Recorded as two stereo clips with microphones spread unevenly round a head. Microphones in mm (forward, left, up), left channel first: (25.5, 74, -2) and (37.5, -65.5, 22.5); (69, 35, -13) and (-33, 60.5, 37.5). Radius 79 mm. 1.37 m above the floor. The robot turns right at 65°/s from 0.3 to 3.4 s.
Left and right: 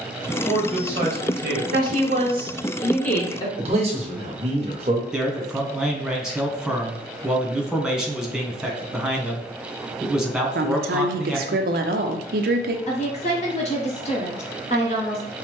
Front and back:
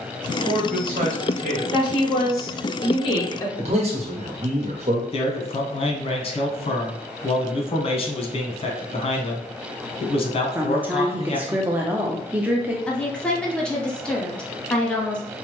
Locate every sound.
0.3 s a man speaking: straight behind, 1.4 m; by 1.6 s 95° right, 1.4 m
1.7 s a woman speaking: 70° right, 1.3 m; by 3.5 s 40° left, 1.3 m
3.6 s a man speaking: 140° right, 1.0 m
5.1 s a man speaking: straight ahead, 1.1 m
10.6 s a woman speaking: 105° right, 0.5 m
12.9 s a woman speaking: 60° left, 1.1 m